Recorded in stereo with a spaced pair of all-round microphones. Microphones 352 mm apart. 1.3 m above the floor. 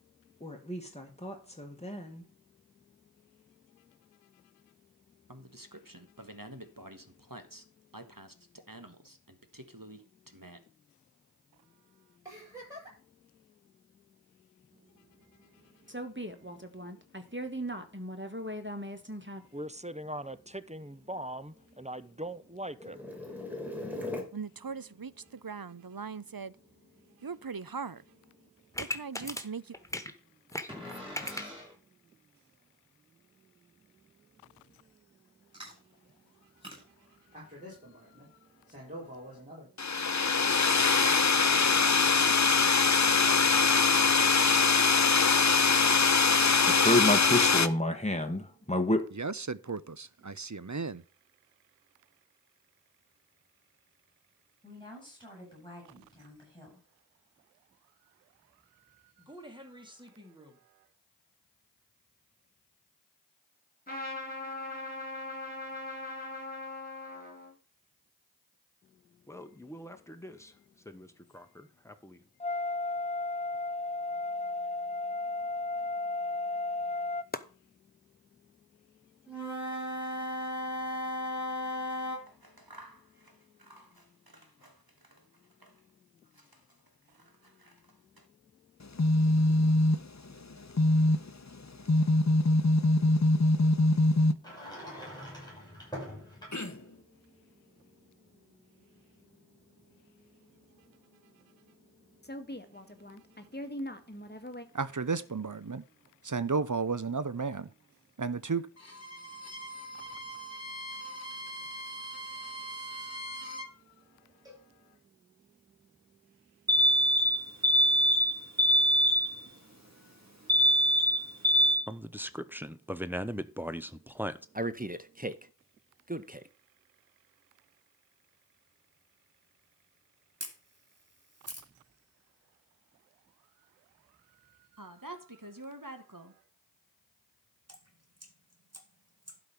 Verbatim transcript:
Or at least I thought so then. From the description of inanimate bodies and plants, I passed to animals, and particularly to man. So be it, Walter Blunt. I fear thee not in whatever way thou mayest encounter. We're sitting on a ticking bomb, and I don't like it. When the tortoise reached the ground, the lion said, "You're pretty hard. What can I do to make you..." After this bombardment, Sandoval was another. I carried my pistol in my hand, my whip. Yes, said Porthos. I see a man. We now started the wagon down the hill. Go to Henry's sleeping room. Well, you will after this, said Mister Crocker, happily. So be it, Walter Blunt. I fear thee not in whatever way... After this bombardment, Sandoval was another man, and the two... From the description of inanimate bodies and plants... I repeat it, cake. Good cake. Ah, that's because you're a radical.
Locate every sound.
0.4 s a woman speaking: 20° left (ahead or behind), 1.6 m
5.3 s a man speaking: 65° right (ahead or behind), 1.5 m
12.2 s a giggle: 10° right (ahead or behind), 8 m
15.9 s a woman speaking: 30° right (ahead or behind), 1.6 m
19.5 s a man speaking: 20° right (ahead or behind), 0.6 m
22.8 s boiling: 5° right (ahead or behind), 2.5 m
24.3 s a woman speaking: 75° right (ahead or behind), 0.5 m
28.7 s a pop: 10° left (ahead or behind), 1.0 m
30.7 s a cupboard door: 15° right (ahead or behind), 5.5 m
35.5 s chewing: 15° right (ahead or behind), 8.5 m
37.3 s a man speaking: 20° right (ahead or behind), 5 m
39.8 s a hair dryer: 50° left (ahead or behind), 0.6 m
46.7 s a man speaking: 20° left (ahead or behind), 1.1 m
49.1 s a man speaking: 55° right (ahead or behind), 0.5 m
54.6 s a woman speaking: 15° left (ahead or behind), 8 m
59.2 s a woman speaking: 15° right (ahead or behind), 2.5 m
63.9 s a trumpet: 25° left (ahead or behind), 4 m
69.3 s a man speaking: 10° left (ahead or behind), 0.9 m
72.4 s a flute: 20° left (ahead or behind), 0.5 m
77.3 s chopping: 25° left (ahead or behind), 0.7 m
79.3 s a flute: 5° right (ahead or behind), 7.5 m
82.3 s scissors: 80° right, 1.4 m
88.8 s a phone buzzing: 50° left (ahead or behind), 0.7 m
94.4 s a sliding door: 10° left (ahead or behind), 6.5 m
96.5 s throat clearing: 50° left (ahead or behind), 1.2 m
102.2 s a woman speaking: 30° left (ahead or behind), 1.4 m
104.8 s a man speaking: 60° right (ahead or behind), 0.5 m
108.8 s a violin: 45° left (ahead or behind), 1.2 m
114.5 s a cowbell: 10° right (ahead or behind), 4 m
116.7 s an alarm: 50° right (ahead or behind), 2.5 m
121.9 s a man speaking: 5° right (ahead or behind), 0.6 m
124.5 s a man speaking: 25° right (ahead or behind), 0.8 m
130.4 s a camera shutter: 45° right (ahead or behind), 1.8 m
134.8 s a woman speaking: 65° right (ahead or behind), 1.2 m
137.7 s dripping: 45° right (ahead or behind), 1.9 m